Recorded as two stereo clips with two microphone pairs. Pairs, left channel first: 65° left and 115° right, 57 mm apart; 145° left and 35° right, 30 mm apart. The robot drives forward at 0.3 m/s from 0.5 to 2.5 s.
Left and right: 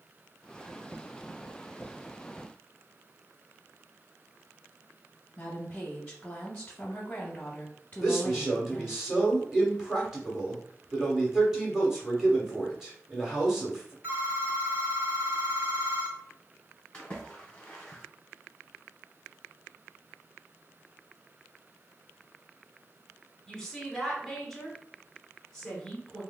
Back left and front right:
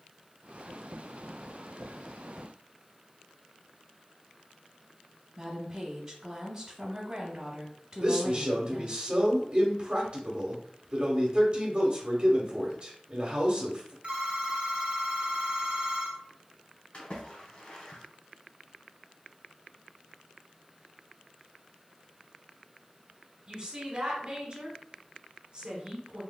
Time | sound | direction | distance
5.4 | a woman speaking | 10° left | 0.8 m
8.0 | a man speaking | 45° right | 1.1 m
14.0 | a phone ringing | 80° right | 0.8 m
16.9 | a splash | 130° left | 1.2 m
23.5 | a woman speaking | 20° right | 1.3 m